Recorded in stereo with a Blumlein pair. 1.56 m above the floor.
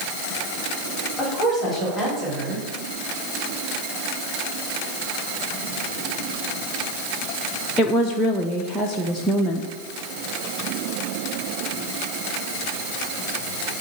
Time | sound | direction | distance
1.2 | a woman speaking | 5° left | 5 m
7.8 | a woman speaking | 10° left | 0.9 m